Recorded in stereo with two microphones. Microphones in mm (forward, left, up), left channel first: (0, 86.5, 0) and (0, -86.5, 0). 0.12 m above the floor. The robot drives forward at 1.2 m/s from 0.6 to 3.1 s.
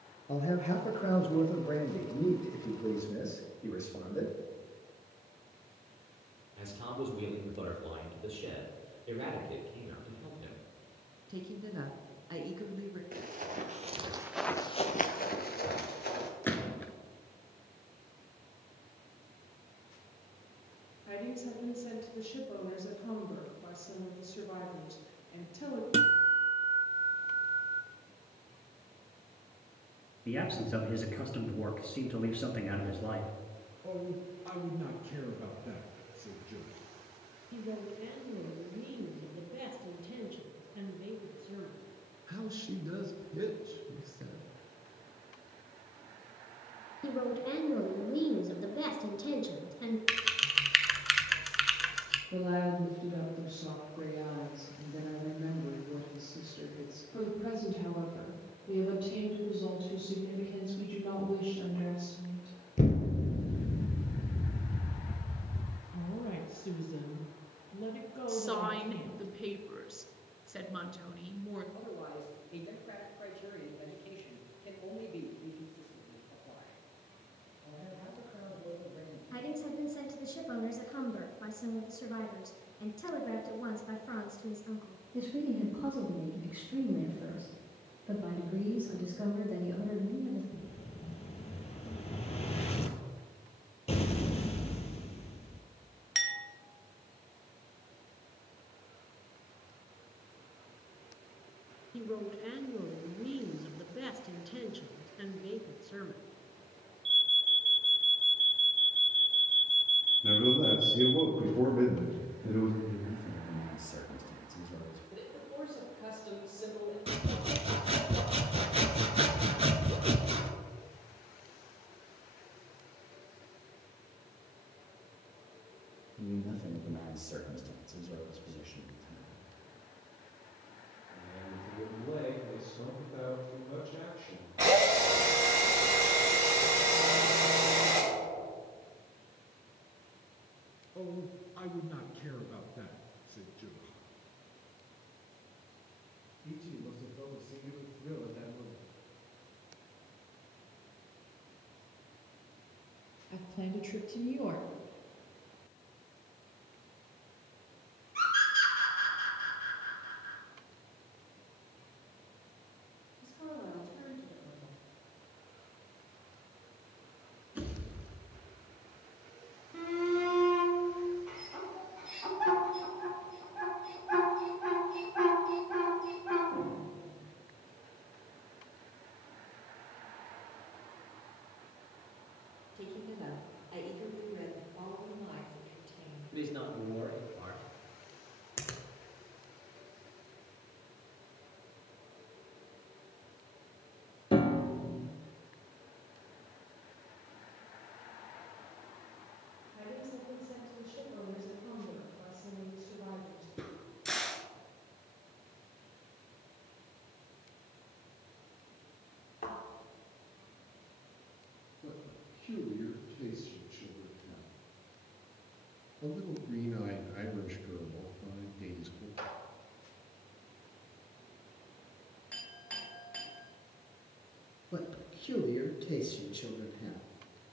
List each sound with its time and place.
0.3 s a man speaking: 45° left (ahead or behind), 1.6 m; by 4.3 s 20° left (ahead or behind), 3.5 m
6.6 s a man speaking: 40° right (ahead or behind), 4 m
11.3 s a woman speaking: 25° right (ahead or behind), 1.2 m
13.1 s running footsteps: 60° right (ahead or behind), 2 m; by 16.3 s 80° left, 3 m
16.4 s a gunshot: 10° left (ahead or behind), 1.1 m
21.1 s a woman speaking: 40° left (ahead or behind), 2.5 m
25.9 s a guitar: 40° right (ahead or behind), 0.6 m
30.2 s a man speaking: 10° left (ahead or behind), 1.9 m
33.8 s a man speaking: 15° right (ahead or behind), 2 m
37.5 s a woman speaking: 60° right (ahead or behind), 2.5 m
42.3 s a woman speaking: 25° right (ahead or behind), 1.2 m
47.0 s a woman speaking: 25° left (ahead or behind), 1.4 m
50.1 s typing on a keyboard: centre (ahead or behind), 0.8 m
52.3 s a woman speaking: 30° right (ahead or behind), 2.5 m
57.1 s a woman speaking: 30° left (ahead or behind), 3 m
62.8 s an explosion: 50° left (ahead or behind), 0.6 m
65.9 s a woman speaking: 65° left (ahead or behind), 2.5 m
68.3 s a woman speaking: 5° right (ahead or behind), 1.2 m
71.7 s a man speaking: 40° left (ahead or behind), 3 m
77.6 s a man speaking: 15° right (ahead or behind), 5 m
79.3 s a woman speaking: 25° left (ahead or behind), 1.6 m
85.1 s a woman speaking: 10° right (ahead or behind), 4.5 m
90.5 s an explosion: 40° left (ahead or behind), 1.0 m
96.2 s a clink: centre (ahead or behind), 0.9 m
101.9 s a woman speaking: centre (ahead or behind), 1.2 m
107.0 s an alarm: 35° right (ahead or behind), 1.3 m
110.2 s a man speaking: 10° right (ahead or behind), 4 m
112.8 s a man speaking: 50° left (ahead or behind), 2.5 m
115.1 s a man speaking: 5° right (ahead or behind), 4.5 m
117.1 s sawing: 40° right (ahead or behind), 0.9 m
126.2 s a man speaking: 5° right (ahead or behind), 5 m
131.1 s a man speaking: 35° left (ahead or behind), 4 m
134.6 s a drill: 25° right (ahead or behind), 3.5 m
140.9 s a man speaking: 10° left (ahead or behind), 1.4 m
146.4 s a man speaking: 5° left (ahead or behind), 2.0 m
153.3 s a woman speaking: 55° left (ahead or behind), 2 m
158.2 s a scream: 65° left (ahead or behind), 3 m
163.2 s a woman speaking: 35° left (ahead or behind), 5 m
167.6 s a pop: 10° right (ahead or behind), 1.7 m
169.7 s a shout: 5° right (ahead or behind), 2.5 m
176.5 s a piano: 35° right (ahead or behind), 4.5 m
182.8 s a woman speaking: 35° right (ahead or behind), 3.5 m
186.3 s a man speaking: 30° right (ahead or behind), 2.5 m
188.6 s a finger snap: 15° left (ahead or behind), 1.0 m
194.3 s a piano: 35° left (ahead or behind), 0.8 m
199.7 s a woman speaking: 35° right (ahead or behind), 4 m
203.6 s a crack: 5° left (ahead or behind), 1.0 m
209.4 s a thud: 55° left (ahead or behind), 4.5 m
211.8 s a man speaking: 35° left (ahead or behind), 2.5 m
216.0 s a man speaking: centre (ahead or behind), 2 m
219.2 s a clap: 35° right (ahead or behind), 2 m
222.3 s a clink: 10° left (ahead or behind), 3.5 m
224.7 s a man speaking: 30° left (ahead or behind), 1.6 m